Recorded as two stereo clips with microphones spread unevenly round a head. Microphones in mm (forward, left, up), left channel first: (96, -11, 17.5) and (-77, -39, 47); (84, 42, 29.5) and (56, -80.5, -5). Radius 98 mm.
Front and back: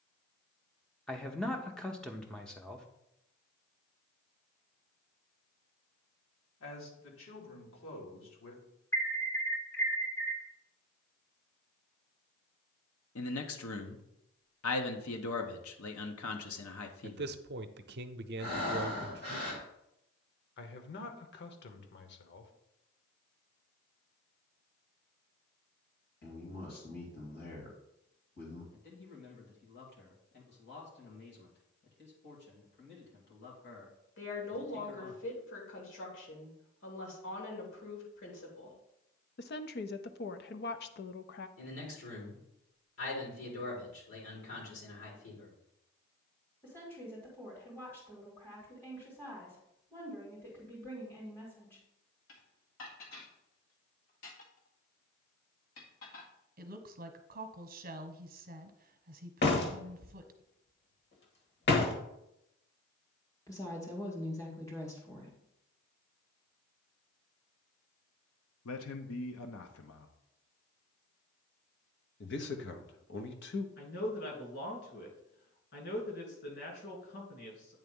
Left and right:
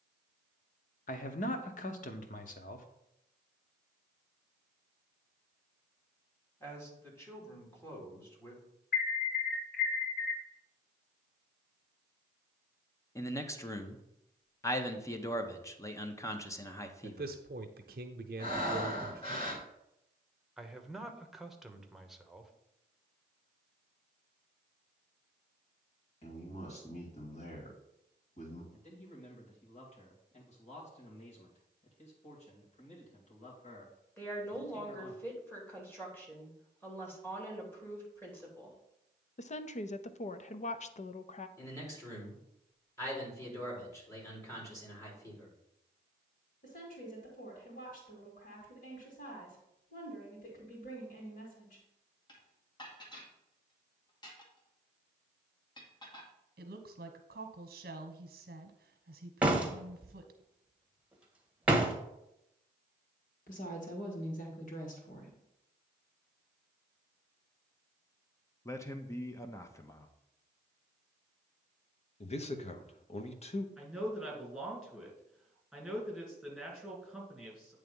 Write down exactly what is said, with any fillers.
I have not accustomed myself. As the children closed with In the next room, Ivan Fyodorovitch lay unconscious in a high fever. At this point, the king began to grow confused. I have not accustomed myself. And we must meet them there. With And then he remembered that he loved her, and was lost in amazement that his fortune permitted him to love her. They are no longer fit for construction unless on an approved principle. The sentries at the fort had watched the little craft. In the next room, Ivan Fyodorovitch lay unconscious in a high fever. The sentries at the fort had watched the little craft with anxious eyes, wondering if it could be bringing any message. It looks like a cockle's shell, he said, as he put it on the foot. Besides, I wasn't exactly dressed for it. Let him be anathema. In this account, only two. I know that I belong to it. I know that it's the natural company of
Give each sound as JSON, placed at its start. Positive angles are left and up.
{"t": 1.1, "sound": "a man speaking", "azimuth_deg": 100, "distance_m": 0.7}
{"t": 6.6, "sound": "a man speaking", "azimuth_deg": 10, "distance_m": 2.5}
{"t": 8.9, "sound": "an alarm", "azimuth_deg": 85, "distance_m": 1.8}
{"t": 13.2, "sound": "a man speaking", "azimuth_deg": 20, "distance_m": 1.0}
{"t": 17.0, "sound": "a man speaking", "azimuth_deg": -150, "distance_m": 0.6}
{"t": 18.4, "sound": "breathing", "azimuth_deg": 50, "distance_m": 2.5}
{"t": 20.6, "sound": "a man speaking", "azimuth_deg": -15, "distance_m": 1.2}
{"t": 26.2, "sound": "a man speaking", "azimuth_deg": 50, "distance_m": 3.0}
{"t": 28.7, "sound": "a man speaking", "azimuth_deg": 45, "distance_m": 2.5}
{"t": 34.2, "sound": "a woman speaking", "azimuth_deg": 5, "distance_m": 3.0}
{"t": 39.4, "sound": "a woman speaking", "azimuth_deg": 45, "distance_m": 0.7}
{"t": 41.6, "sound": "a man speaking", "azimuth_deg": 10, "distance_m": 3.5}
{"t": 46.6, "sound": "a woman speaking", "azimuth_deg": 95, "distance_m": 2.0}
{"t": 52.3, "sound": "dishes clattering", "azimuth_deg": 35, "distance_m": 1.9}
{"t": 56.6, "sound": "a woman speaking", "azimuth_deg": -140, "distance_m": 0.9}
{"t": 59.4, "sound": "a door slam", "azimuth_deg": -15, "distance_m": 1.5}
{"t": 63.5, "sound": "a woman speaking", "azimuth_deg": 85, "distance_m": 1.8}
{"t": 68.7, "sound": "a man speaking", "azimuth_deg": 20, "distance_m": 0.7}
{"t": 72.2, "sound": "a man speaking", "azimuth_deg": 40, "distance_m": 1.1}
{"t": 73.8, "sound": "a man speaking", "azimuth_deg": -10, "distance_m": 3.0}